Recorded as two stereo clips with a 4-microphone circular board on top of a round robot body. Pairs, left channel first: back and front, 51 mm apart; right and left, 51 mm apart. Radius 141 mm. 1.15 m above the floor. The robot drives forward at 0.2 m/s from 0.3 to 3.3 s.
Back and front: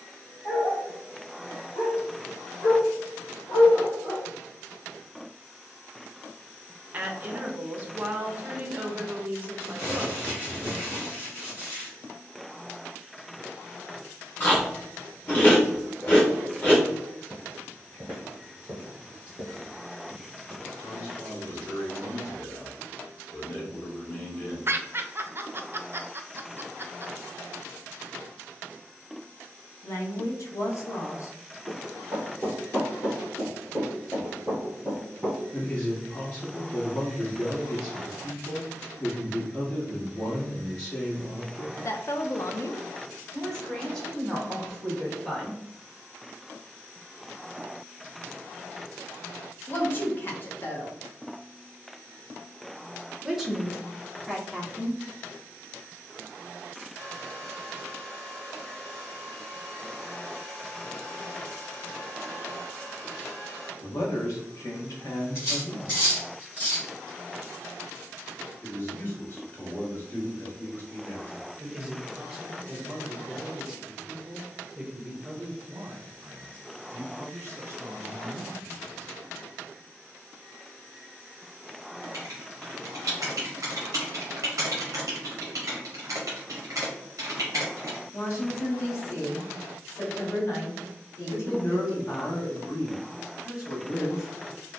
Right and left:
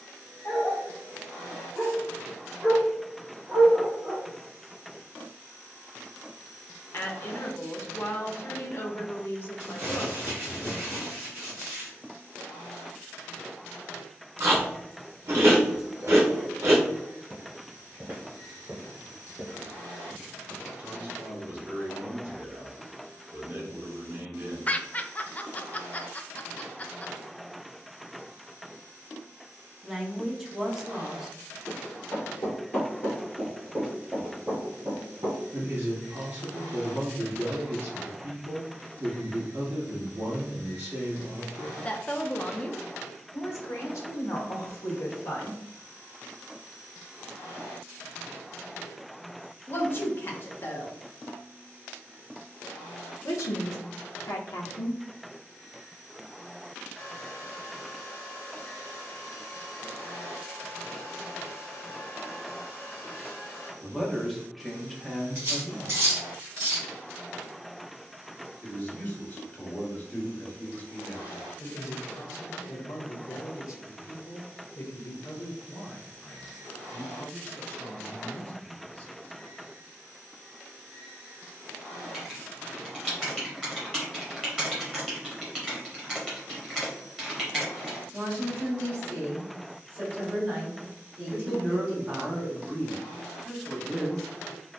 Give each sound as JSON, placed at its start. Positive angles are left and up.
{"t": 0.5, "sound": "a dog barking", "azimuth_deg": -135, "distance_m": 0.5}
{"t": 6.9, "sound": "a woman speaking", "azimuth_deg": -55, "distance_m": 0.7}
{"t": 9.6, "sound": "crumpling", "azimuth_deg": 135, "distance_m": 1.0}
{"t": 14.4, "sound": "chewing", "azimuth_deg": 125, "distance_m": 0.7}
{"t": 17.3, "sound": "footsteps", "azimuth_deg": 105, "distance_m": 1.3}
{"t": 20.8, "sound": "a man speaking", "azimuth_deg": 150, "distance_m": 1.9}
{"t": 24.7, "sound": "laughter", "azimuth_deg": -30, "distance_m": 0.6}
{"t": 29.8, "sound": "a woman speaking", "azimuth_deg": 175, "distance_m": 1.0}
{"t": 31.7, "sound": "running footsteps", "azimuth_deg": -110, "distance_m": 1.8}
{"t": 35.5, "sound": "a man speaking", "azimuth_deg": 130, "distance_m": 1.5}
{"t": 41.8, "sound": "a woman speaking", "azimuth_deg": -150, "distance_m": 0.5}
{"t": 43.3, "sound": "a woman speaking", "azimuth_deg": -90, "distance_m": 1.6}
{"t": 49.7, "sound": "a woman speaking", "azimuth_deg": -130, "distance_m": 0.8}
{"t": 53.2, "sound": "a woman speaking", "azimuth_deg": -80, "distance_m": 0.9}
{"t": 57.0, "sound": "a hair dryer", "azimuth_deg": -110, "distance_m": 1.4}
{"t": 63.8, "sound": "a man speaking", "azimuth_deg": -175, "distance_m": 0.9}
{"t": 65.3, "sound": "cutlery clinking", "azimuth_deg": 135, "distance_m": 1.1}
{"t": 68.6, "sound": "a man speaking", "azimuth_deg": -140, "distance_m": 1.4}
{"t": 71.6, "sound": "a man speaking", "azimuth_deg": -75, "distance_m": 0.9}
{"t": 75.7, "sound": "a man speaking", "azimuth_deg": -40, "distance_m": 1.4}
{"t": 82.1, "sound": "writing", "azimuth_deg": -10, "distance_m": 0.5}
{"t": 88.1, "sound": "a woman speaking", "azimuth_deg": 150, "distance_m": 1.7}
{"t": 91.3, "sound": "a man speaking", "azimuth_deg": -170, "distance_m": 1.1}